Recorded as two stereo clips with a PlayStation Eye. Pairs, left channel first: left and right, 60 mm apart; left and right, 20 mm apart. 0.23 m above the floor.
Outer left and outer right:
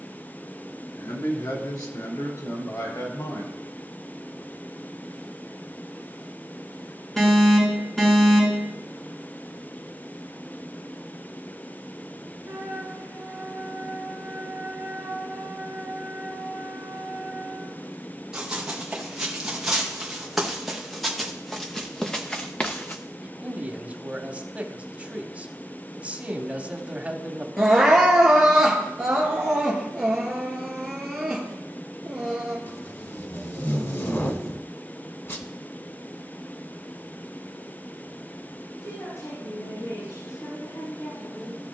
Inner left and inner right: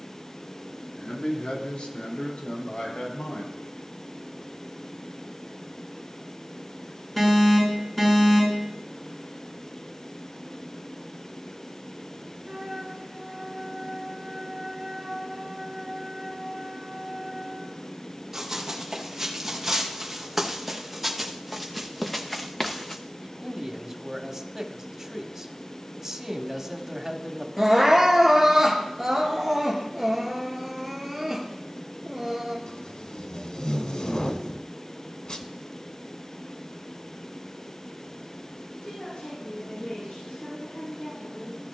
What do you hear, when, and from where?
1.0 s a man speaking: 55° left (ahead or behind), 1.9 m; by 3.6 s 70° left (ahead or behind), 4 m
7.2 s an alarm: 5° left (ahead or behind), 4 m
12.4 s a flute: 35° right (ahead or behind), 2.0 m
18.3 s running footsteps: 10° right (ahead or behind), 3.5 m; by 23.0 s 30° left (ahead or behind), 1.0 m
23.2 s a man speaking: 25° right (ahead or behind), 1.0 m
27.6 s crying: centre (ahead or behind), 2.5 m
32.7 s tape being pulled: 40° left (ahead or behind), 0.9 m
38.8 s a woman speaking: 75° left (ahead or behind), 5.5 m